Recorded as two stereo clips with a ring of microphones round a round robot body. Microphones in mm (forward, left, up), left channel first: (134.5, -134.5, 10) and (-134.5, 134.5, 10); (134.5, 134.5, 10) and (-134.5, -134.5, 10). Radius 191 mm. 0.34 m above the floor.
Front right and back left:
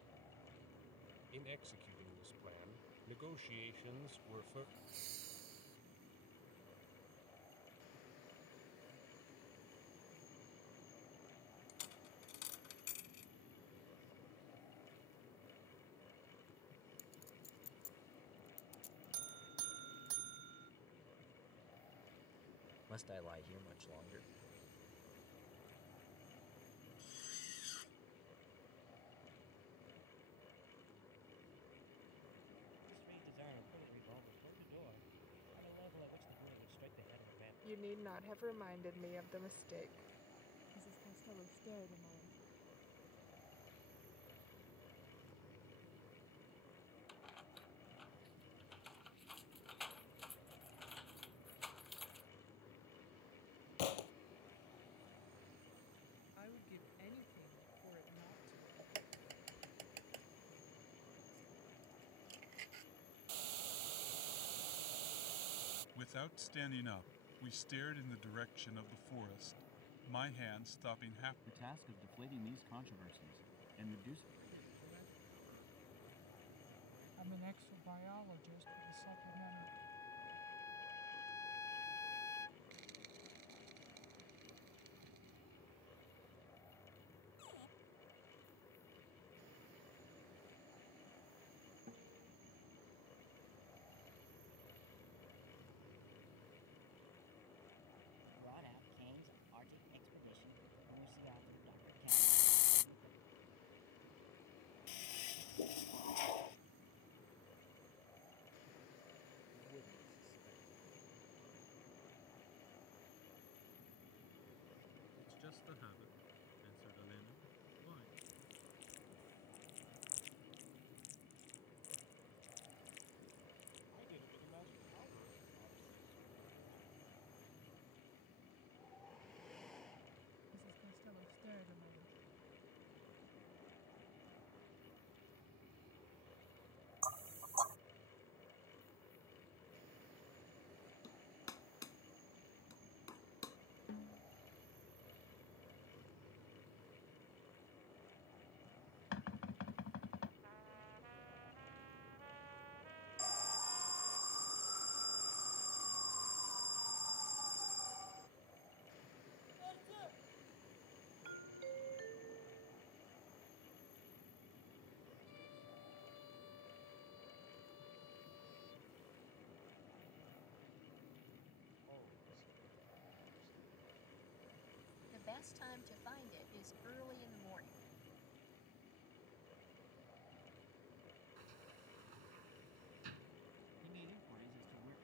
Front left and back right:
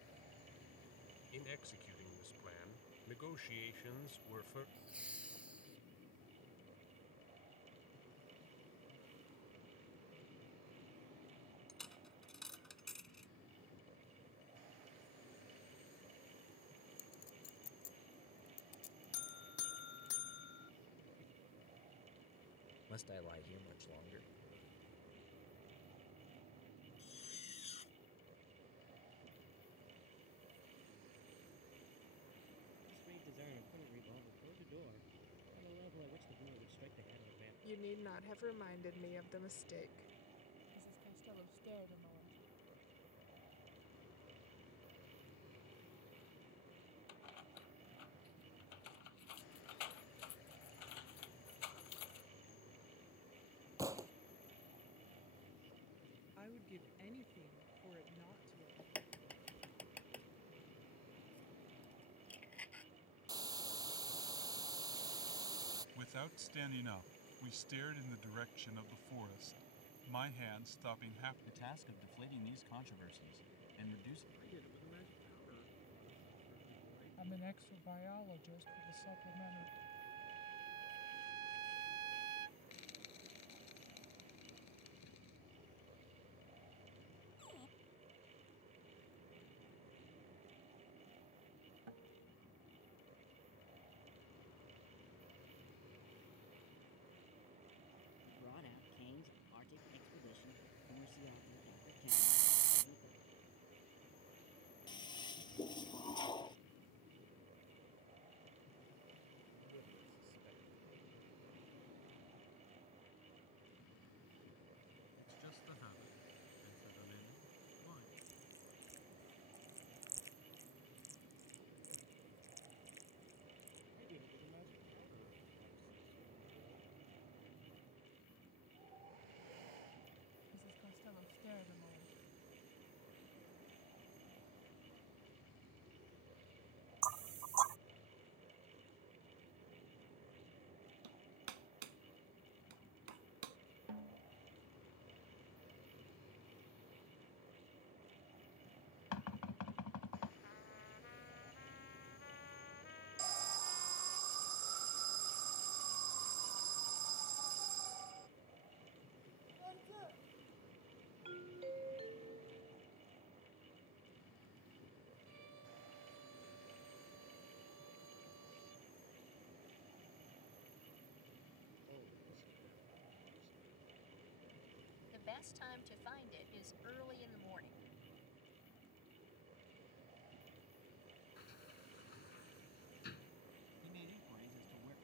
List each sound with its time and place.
1.3 s a man speaking: 75° left
4.8 s laughter: 140° left
11.7 s a dropped coin: 45° right
17.0 s a clink: 25° left
19.1 s a buzzer: 110° left
22.9 s a man speaking: 50° left
27.0 s a zipper: 30° right
32.8 s a man speaking: 160° left
37.6 s a woman speaking: 50° left
40.8 s a woman speaking: 125° right
47.1 s keys jangling: 45° left
53.8 s a thud: 55° right
56.4 s a woman speaking: 45° right
58.8 s a crack: 130° left
63.3 s a hiss: 145° left
66.0 s a man speaking: 100° right
71.5 s a man speaking: 50° left
74.3 s a man speaking: 105° left
77.2 s a woman speaking: 110° left
78.7 s a trumpet: 130° right
82.7 s frying: 95° left
87.4 s a cupboard door: 35° right
91.9 s a guitar: 155° right
98.2 s a man speaking: 105° left
102.1 s a hiss: 90° right
104.9 s a toilet flushing: 35° right
109.5 s a man speaking: 125° right
115.2 s a man speaking: 10° left
118.2 s chewing: 50° right
123.9 s a man speaking: 70° right
128.7 s a whoosh: 135° right
130.5 s a woman speaking: 80° left
137.0 s knocking: 155° right
141.0 s hammering: 125° right
143.9 s a snare drum: 110° right
149.1 s knocking: 10° left
150.4 s a trumpet: 110° left
153.2 s an alarm: 140° right
159.6 s a scream: 50° right
161.2 s a doorbell: 150° left
165.3 s a violin: 90° right
171.9 s a man speaking: 165° left
175.1 s a woman speaking: 35° left
181.4 s a sliding door: 110° left
183.8 s a man speaking: 175° right